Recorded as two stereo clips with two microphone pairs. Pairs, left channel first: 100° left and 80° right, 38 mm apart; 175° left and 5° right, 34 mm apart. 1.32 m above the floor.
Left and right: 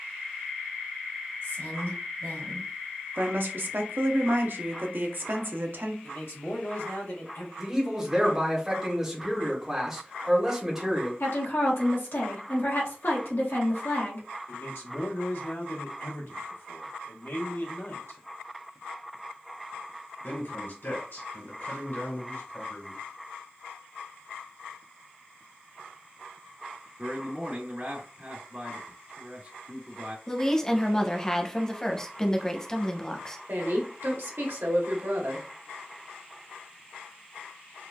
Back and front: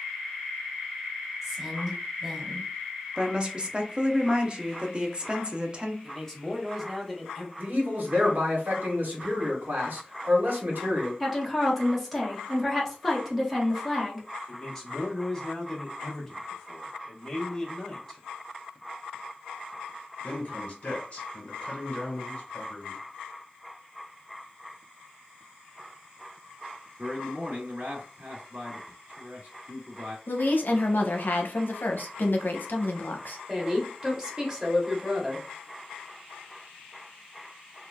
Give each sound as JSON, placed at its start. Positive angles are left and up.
{"t": 1.4, "sound": "a woman speaking", "azimuth_deg": 75, "distance_m": 2.0}
{"t": 3.2, "sound": "a woman speaking", "azimuth_deg": -65, "distance_m": 0.7}
{"t": 6.0, "sound": "a man speaking", "azimuth_deg": 90, "distance_m": 1.1}
{"t": 7.6, "sound": "a man speaking", "azimuth_deg": 0, "distance_m": 1.3}
{"t": 11.2, "sound": "a woman speaking", "azimuth_deg": 85, "distance_m": 1.2}
{"t": 14.5, "sound": "a man speaking", "azimuth_deg": 95, "distance_m": 1.4}
{"t": 20.2, "sound": "a man speaking", "azimuth_deg": 125, "distance_m": 1.8}
{"t": 27.0, "sound": "a man speaking", "azimuth_deg": -30, "distance_m": 1.9}
{"t": 30.3, "sound": "a woman speaking", "azimuth_deg": 175, "distance_m": 0.6}
{"t": 33.5, "sound": "a woman speaking", "azimuth_deg": -75, "distance_m": 1.2}